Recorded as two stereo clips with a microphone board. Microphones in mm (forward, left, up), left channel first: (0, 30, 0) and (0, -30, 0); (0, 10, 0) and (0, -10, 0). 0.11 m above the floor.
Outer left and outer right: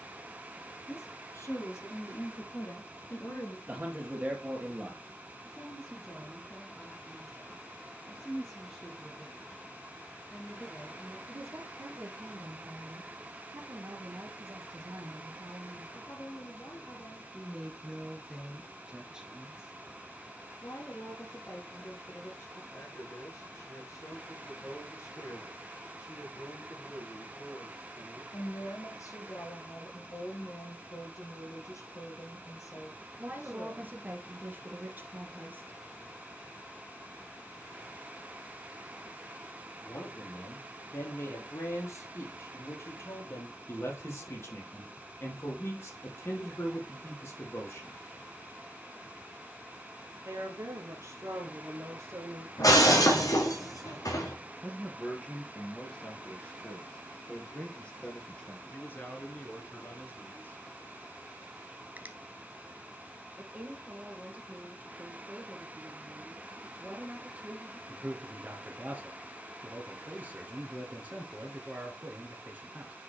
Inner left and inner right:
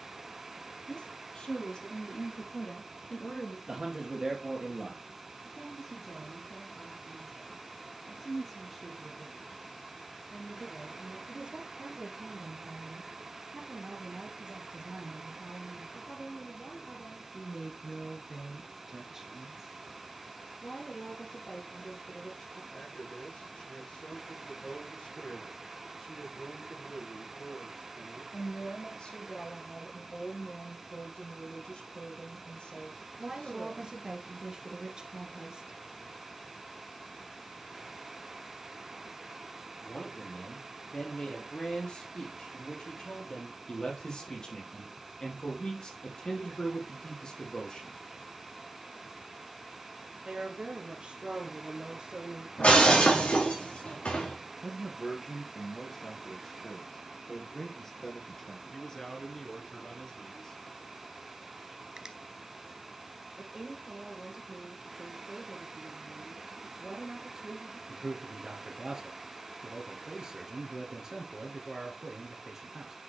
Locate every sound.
0.9 s a woman speaking: 50° left (ahead or behind), 3.5 m; by 3.6 s 40° left (ahead or behind), 1.9 m
3.7 s a man speaking: 25° right (ahead or behind), 3 m
5.5 s a woman speaking: 5° left (ahead or behind), 1.7 m
11.3 s a woman speaking: 55° right (ahead or behind), 2.5 m
15.9 s a woman speaking: 50° left (ahead or behind), 2 m
17.3 s a woman speaking: 15° right (ahead or behind), 1.7 m
20.6 s a woman speaking: 45° left (ahead or behind), 5 m
22.7 s a man speaking: 55° left (ahead or behind), 5 m
28.3 s a woman speaking: 55° left (ahead or behind), 4 m
33.2 s a woman speaking: 35° right (ahead or behind), 2.0 m
39.8 s a man speaking: 50° left (ahead or behind), 4 m
43.7 s a man speaking: 45° left (ahead or behind), 4 m
50.2 s a woman speaking: 55° right (ahead or behind), 2 m
52.6 s breaking glass: 75° left (ahead or behind), 4.5 m
54.6 s a man speaking: 20° left (ahead or behind), 2.5 m
58.7 s a man speaking: 35° left (ahead or behind), 1.7 m
62.0 s a finger snap: 30° right (ahead or behind), 1.1 m
63.4 s a woman speaking: 20° right (ahead or behind), 2 m
67.9 s a man speaking: 25° right (ahead or behind), 1.8 m